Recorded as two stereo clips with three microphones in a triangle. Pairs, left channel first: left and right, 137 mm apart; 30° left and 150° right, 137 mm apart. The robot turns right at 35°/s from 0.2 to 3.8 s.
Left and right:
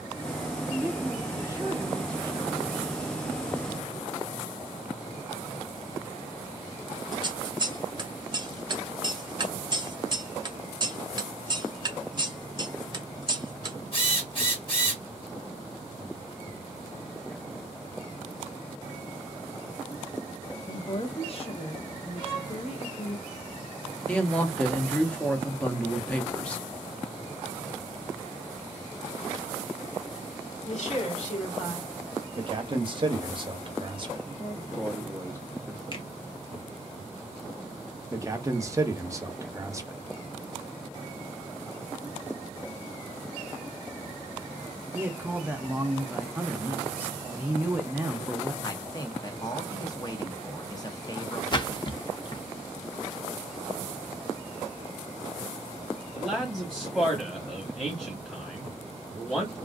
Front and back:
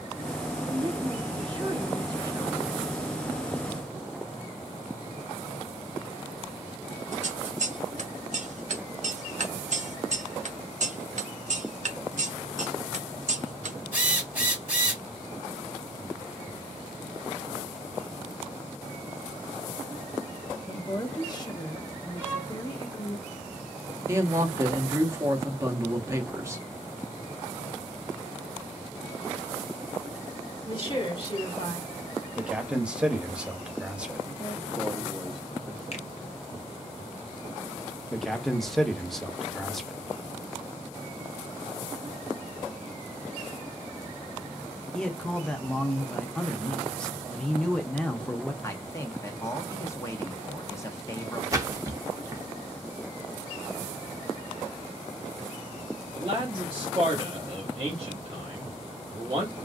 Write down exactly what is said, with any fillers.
He unlocked it and drew forth a bundle of papers. Monsieur, she replied. The captain steadied herself to grasp it. The captain steadied himself to grasp it. He had called that longing by other names, but he knew it now for what I think that all he is waiting for is a favorable. The lads of Sparta of ancient time were wont to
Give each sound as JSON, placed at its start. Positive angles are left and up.
{"t": 0.7, "sound": "a woman speaking", "azimuth_deg": -170, "distance_m": 1.0}
{"t": 7.1, "sound": "scissors", "azimuth_deg": -145, "distance_m": 0.5}
{"t": 13.9, "sound": "a drill", "azimuth_deg": 135, "distance_m": 1.7}
{"t": 20.7, "sound": "a woman speaking", "azimuth_deg": 75, "distance_m": 0.9}
{"t": 22.2, "sound": "a violin", "azimuth_deg": 145, "distance_m": 1.5}
{"t": 24.1, "sound": "a woman speaking", "azimuth_deg": 165, "distance_m": 0.8}
{"t": 30.6, "sound": "a woman speaking", "azimuth_deg": 70, "distance_m": 1.9}
{"t": 32.4, "sound": "a man speaking", "azimuth_deg": -70, "distance_m": 0.7}
{"t": 34.4, "sound": "a man speaking", "azimuth_deg": 125, "distance_m": 1.0}
{"t": 35.9, "sound": "a finger snap", "azimuth_deg": 50, "distance_m": 0.6}
{"t": 38.1, "sound": "a man speaking", "azimuth_deg": -55, "distance_m": 0.6}
{"t": 44.9, "sound": "a man speaking", "azimuth_deg": -40, "distance_m": 0.6}
{"t": 48.6, "sound": "a man speaking", "azimuth_deg": 75, "distance_m": 0.7}
{"t": 51.5, "sound": "a splash", "azimuth_deg": 145, "distance_m": 0.5}
{"t": 56.1, "sound": "a man speaking", "azimuth_deg": 175, "distance_m": 1.1}